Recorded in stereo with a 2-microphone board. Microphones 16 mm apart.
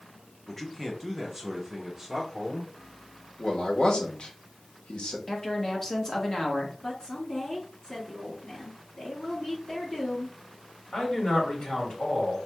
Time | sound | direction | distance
0.5 | a man speaking | 25° left (ahead or behind) | 0.9 m
3.4 | a man speaking | 70° left (ahead or behind) | 1.1 m
5.3 | a woman speaking | 40° left (ahead or behind) | 1.2 m
6.8 | a woman speaking | 65° left (ahead or behind) | 1.8 m
10.9 | a man speaking | 60° left (ahead or behind) | 2.5 m